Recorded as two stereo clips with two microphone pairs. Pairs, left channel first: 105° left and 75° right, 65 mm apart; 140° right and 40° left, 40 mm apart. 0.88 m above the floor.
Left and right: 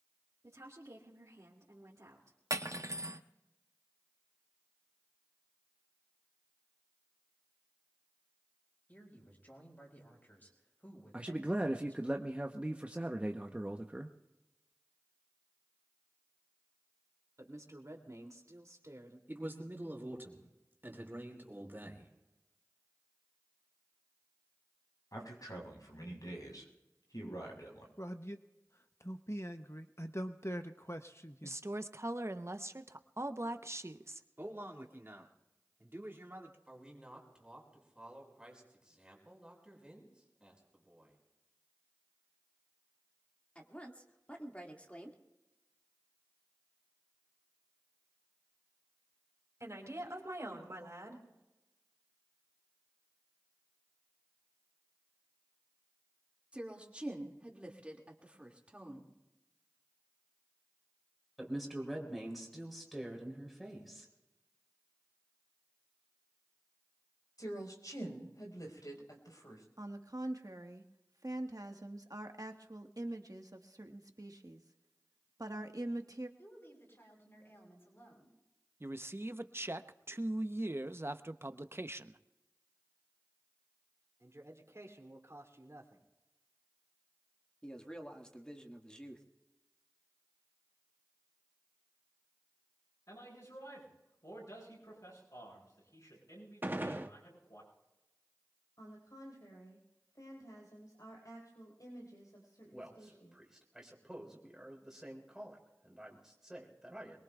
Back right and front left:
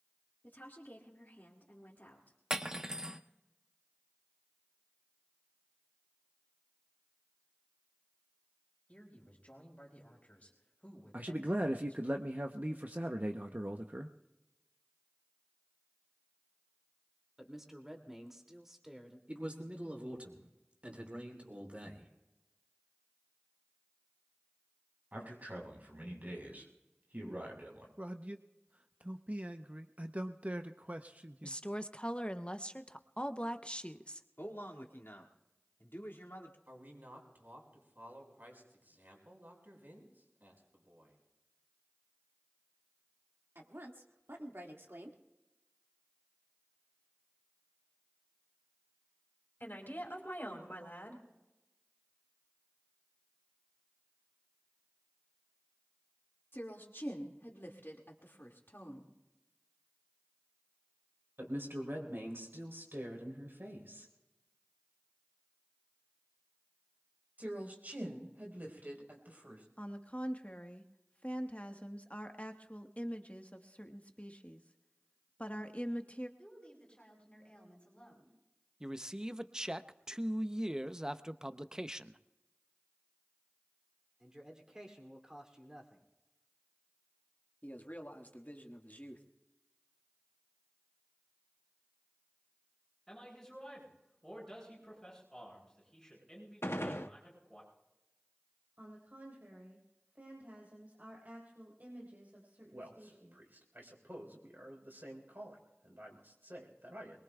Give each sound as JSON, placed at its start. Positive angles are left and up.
{"t": 0.4, "sound": "a woman speaking", "azimuth_deg": -105, "distance_m": 2.0}
{"t": 2.5, "sound": "cutlery clinking", "azimuth_deg": -40, "distance_m": 0.7}
{"t": 8.9, "sound": "a man speaking", "azimuth_deg": 165, "distance_m": 4.5}
{"t": 11.1, "sound": "a man speaking", "azimuth_deg": -5, "distance_m": 0.7}
{"t": 17.4, "sound": "a woman speaking", "azimuth_deg": -45, "distance_m": 2.0}
{"t": 19.3, "sound": "a man speaking", "azimuth_deg": -20, "distance_m": 3.5}
{"t": 25.1, "sound": "a man speaking", "azimuth_deg": 85, "distance_m": 6.5}
{"t": 28.0, "sound": "a man speaking", "azimuth_deg": 80, "distance_m": 0.6}
{"t": 31.4, "sound": "a woman speaking", "azimuth_deg": -90, "distance_m": 0.6}
{"t": 34.4, "sound": "a man speaking", "azimuth_deg": -130, "distance_m": 2.0}
{"t": 36.7, "sound": "a man speaking", "azimuth_deg": 5, "distance_m": 4.5}
{"t": 43.5, "sound": "a woman speaking", "azimuth_deg": 40, "distance_m": 1.9}
{"t": 49.6, "sound": "a woman speaking", "azimuth_deg": -115, "distance_m": 3.5}
{"t": 56.5, "sound": "a woman speaking", "azimuth_deg": -145, "distance_m": 1.8}
{"t": 61.4, "sound": "a woman speaking", "azimuth_deg": 15, "distance_m": 4.5}
{"t": 67.4, "sound": "a woman speaking", "azimuth_deg": 85, "distance_m": 4.0}
{"t": 69.8, "sound": "a woman speaking", "azimuth_deg": -90, "distance_m": 1.3}
{"t": 76.4, "sound": "a woman speaking", "azimuth_deg": 155, "distance_m": 6.5}
{"t": 78.8, "sound": "a man speaking", "azimuth_deg": -35, "distance_m": 0.6}
{"t": 84.2, "sound": "a man speaking", "azimuth_deg": -35, "distance_m": 2.5}
{"t": 87.6, "sound": "a man speaking", "azimuth_deg": 180, "distance_m": 1.5}
{"t": 93.1, "sound": "a man speaking", "azimuth_deg": 135, "distance_m": 10.0}
{"t": 96.6, "sound": "a gunshot", "azimuth_deg": -135, "distance_m": 0.7}
{"t": 98.8, "sound": "a woman speaking", "azimuth_deg": 85, "distance_m": 4.0}
{"t": 102.7, "sound": "a man speaking", "azimuth_deg": 10, "distance_m": 4.0}